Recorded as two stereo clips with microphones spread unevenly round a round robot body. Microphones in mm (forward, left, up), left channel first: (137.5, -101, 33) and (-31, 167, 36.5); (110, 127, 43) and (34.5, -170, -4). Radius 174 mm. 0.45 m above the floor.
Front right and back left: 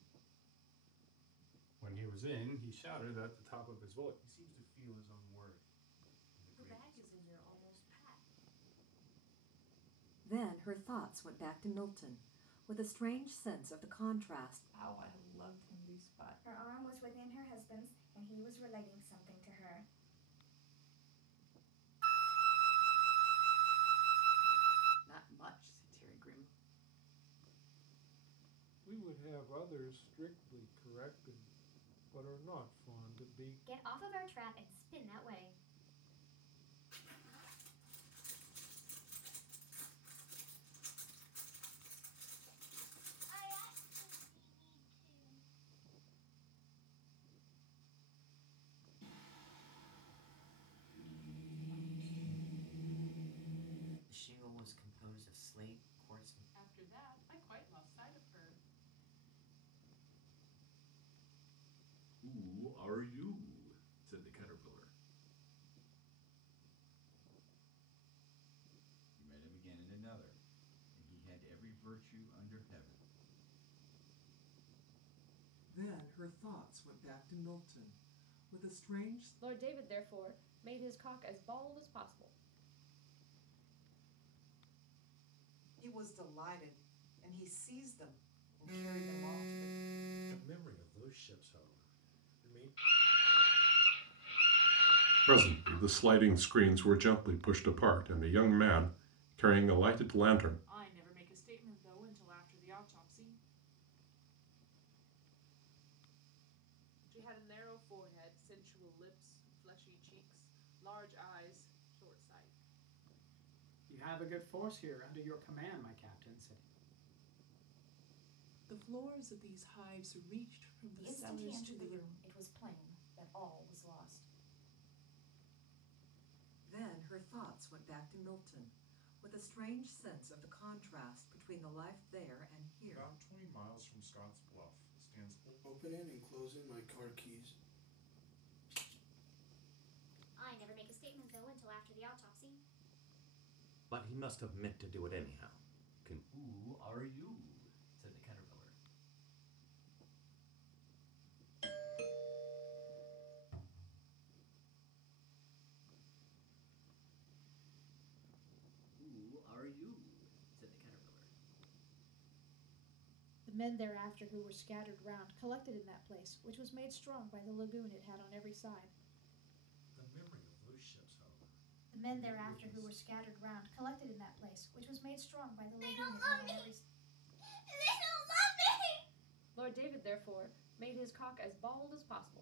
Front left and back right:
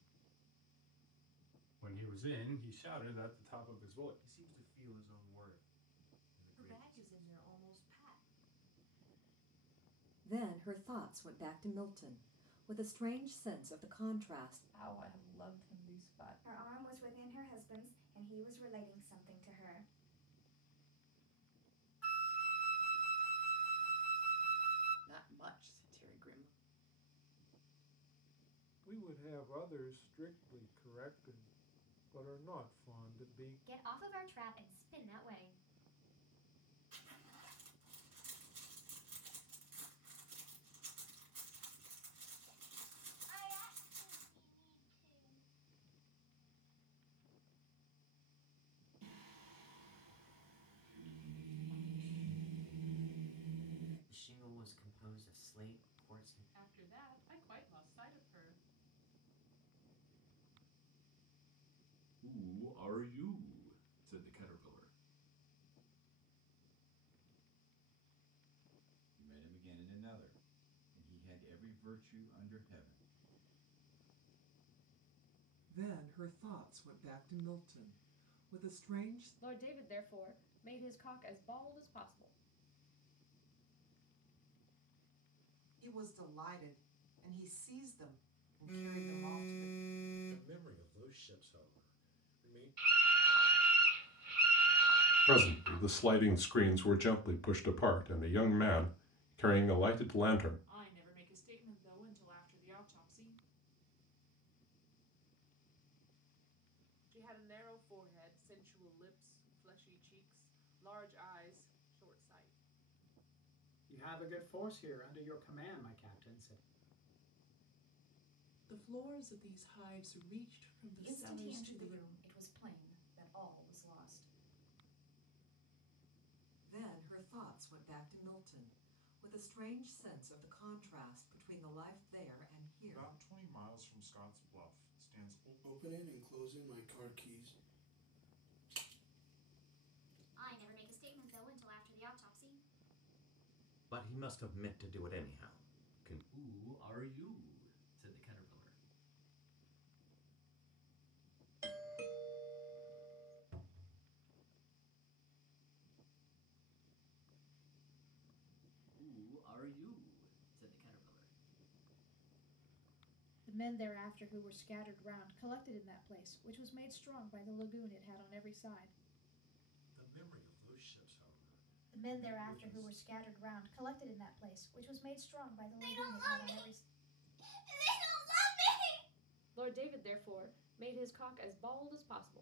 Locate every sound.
1.8 s a man speaking: 125° right, 2.5 m; by 4.1 s 170° right, 1.6 m
4.2 s a man speaking: 130° right, 3 m
6.6 s a woman speaking: 100° right, 2.5 m
10.2 s a woman speaking: 130° right, 0.7 m
14.7 s a woman speaking: 140° left, 1.9 m
16.4 s a woman speaking: 120° right, 2 m
22.0 s a flute: 130° left, 0.5 m
25.1 s a woman speaking: 135° right, 1.1 m
28.9 s a man speaking: 15° right, 0.8 m
33.7 s a woman speaking: 150° right, 1.4 m
36.9 s a zipper: 105° right, 3 m
43.3 s a child speaking: 100° right, 1.9 m
49.0 s singing: 100° right, 3.5 m
54.1 s a man speaking: 150° left, 1.7 m
56.5 s a woman speaking: 120° right, 3.5 m
62.2 s a man speaking: 105° right, 3.5 m
69.2 s a man speaking: 100° right, 4 m
75.7 s a woman speaking: 105° right, 3.5 m
79.4 s a woman speaking: 110° left, 0.8 m
85.8 s a woman speaking: 135° right, 2.5 m
88.7 s a phone buzzing: 160° left, 1.2 m
90.3 s a man speaking: 135° right, 1.8 m
92.8 s a scream: 110° right, 3.5 m
95.3 s a man speaking: 125° left, 1.3 m
100.7 s a woman speaking: 150° right, 1.8 m
107.1 s a woman speaking: 170° right, 1.2 m
113.9 s a man speaking: 145° left, 1.6 m
118.7 s a woman speaking: 50° left, 1.0 m
121.0 s a woman speaking: 125° right, 2.5 m
126.7 s a woman speaking: 110° right, 4 m
132.9 s a man speaking: 115° right, 1.5 m
135.6 s keys jangling: 110° right, 3.5 m
140.4 s a woman speaking: 120° right, 4 m
143.9 s a man speaking: 65° left, 1.0 m
146.3 s a man speaking: 135° right, 2.5 m
151.6 s a doorbell: 80° right, 1.3 m
153.5 s a cupboard door: 70° right, 0.7 m
159.0 s a man speaking: 120° right, 4 m
163.5 s a woman speaking: 110° left, 0.7 m
169.9 s a man speaking: 115° right, 4 m
171.9 s a woman speaking: 165° left, 1.8 m
175.8 s crying: 125° right, 2.5 m
179.6 s a woman speaking: 90° right, 0.9 m